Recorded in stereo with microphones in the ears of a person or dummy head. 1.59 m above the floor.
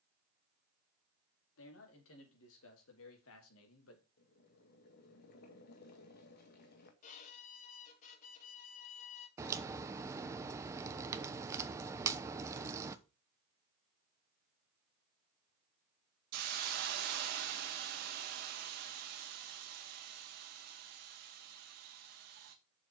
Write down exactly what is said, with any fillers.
They are not intended to discuss the very fascinating but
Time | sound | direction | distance
1.6 | a man speaking | 75° left (ahead or behind) | 4.5 m
4.2 | boiling | 60° left (ahead or behind) | 1.7 m
7.0 | a violin | 40° left (ahead or behind) | 2 m
9.4 | a crack | 20° right (ahead or behind) | 0.8 m
16.3 | a hiss | 50° right (ahead or behind) | 1.0 m